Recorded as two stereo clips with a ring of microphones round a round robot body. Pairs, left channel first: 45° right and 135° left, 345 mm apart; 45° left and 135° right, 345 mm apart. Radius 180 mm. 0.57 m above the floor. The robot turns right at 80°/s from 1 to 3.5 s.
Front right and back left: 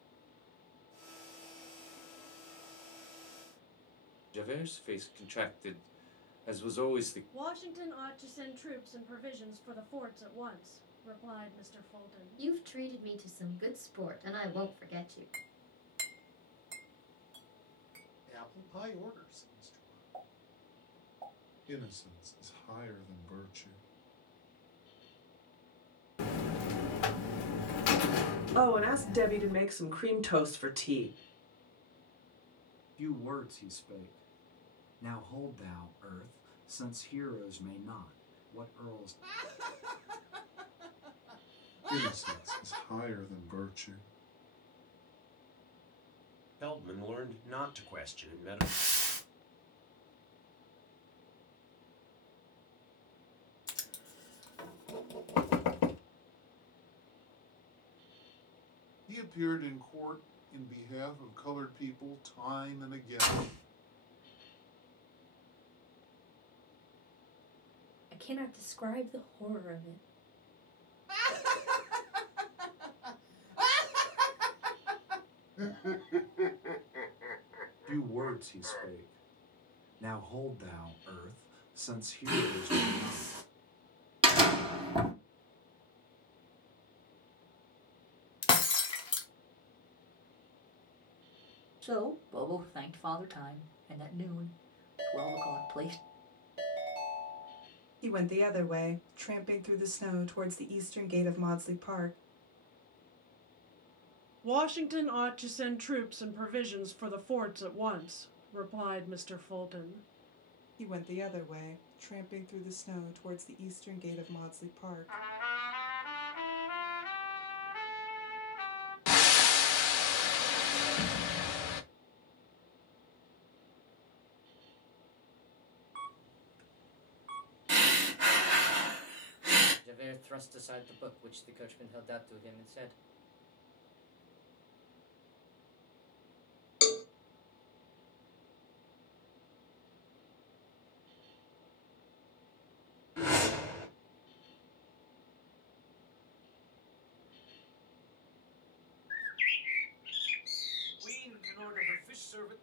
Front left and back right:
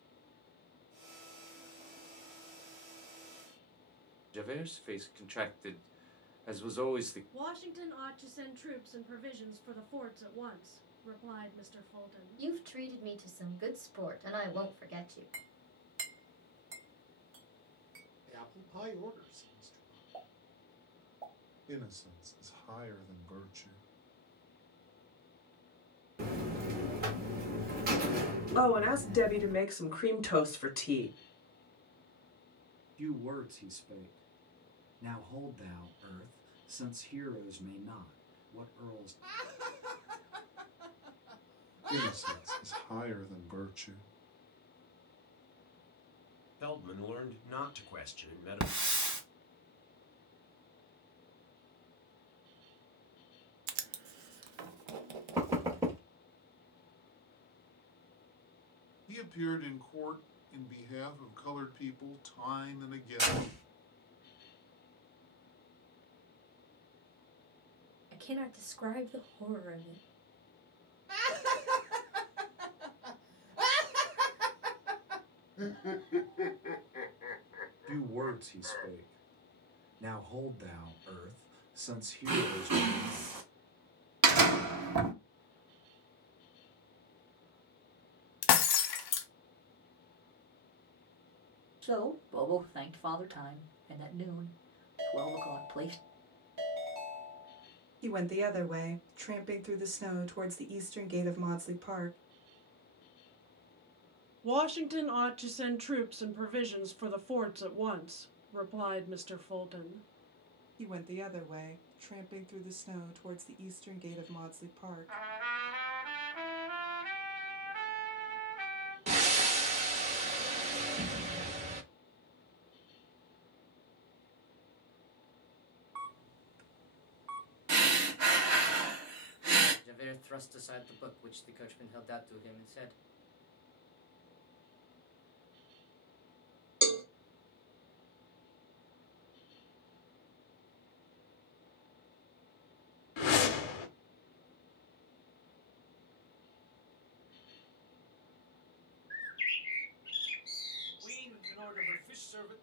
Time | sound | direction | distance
4.3 | a man speaking | 55° right | 0.6 m
7.3 | a woman speaking | 150° right | 0.7 m
12.4 | a woman speaking | 175° right | 1.4 m
15.3 | a clink | straight behind | 0.9 m
18.3 | a man speaking | 85° right | 0.9 m
20.1 | a pop | 150° left | 1.4 m
21.7 | a man speaking | 65° right | 0.8 m
26.2 | a buzzer | 70° right | 0.5 m
28.6 | a woman speaking | 80° left | 1.2 m
33.0 | a man speaking | 75° right | 1.5 m
39.2 | laughter | 155° right | 1.3 m
41.9 | a man speaking | 50° right | 1.1 m
46.6 | a man speaking | 45° left | 0.8 m
48.6 | a hiss | 150° left | 1.7 m
53.7 | writing | 125° right | 0.6 m
55.4 | knocking | 55° right | 0.6 m
59.1 | a man speaking | 30° left | 0.7 m
63.2 | a gunshot | 160° left | 1.8 m
68.1 | a woman speaking | 140° right | 1.4 m
71.1 | laughter | 165° left | 1.5 m
75.6 | laughter | 30° left | 0.7 m
77.9 | a man speaking | 145° right | 1.2 m
82.2 | throat clearing | 155° right | 2 m
84.2 | a door slam | 155° right | 1.2 m
88.4 | breaking glass | 30° left | 0.7 m
91.8 | a man speaking | 175° right | 1.2 m
95.0 | a ringtone | 165° right | 1.2 m
98.0 | a woman speaking | 175° left | 1.4 m
104.4 | a woman speaking | 175° left | 0.6 m
110.8 | a woman speaking | 90° right | 0.7 m
115.1 | a trumpet | 70° right | 1.2 m
119.1 | breathing | 65° right | 0.5 m
126.0 | a camera shutter | 165° right | 0.7 m
127.7 | breathing | 170° right | 1.1 m
129.8 | a man speaking | 75° left | 0.8 m
136.8 | a cowbell | 50° right | 1.0 m
143.2 | a whoosh | 40° left | 0.6 m
149.1 | a bird | 30° right | 0.6 m
151.0 | a man speaking | 150° left | 1.4 m